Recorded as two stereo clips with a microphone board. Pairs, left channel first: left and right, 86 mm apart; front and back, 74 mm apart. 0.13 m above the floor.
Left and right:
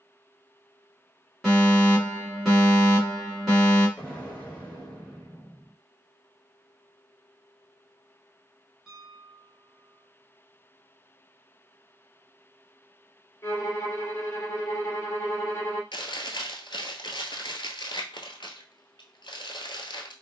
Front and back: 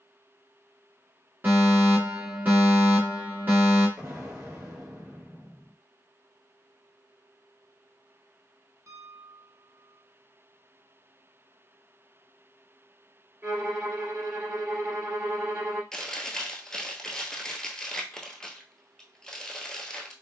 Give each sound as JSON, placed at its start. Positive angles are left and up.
{"t": 1.4, "sound": "a fire alarm", "azimuth_deg": 180, "distance_m": 2.5}
{"t": 4.0, "sound": "an explosion", "azimuth_deg": 150, "distance_m": 2.0}
{"t": 8.9, "sound": "a piano", "azimuth_deg": -170, "distance_m": 2.0}
{"t": 13.4, "sound": "a violin", "azimuth_deg": 135, "distance_m": 1.7}
{"t": 15.9, "sound": "chewing", "azimuth_deg": 85, "distance_m": 0.9}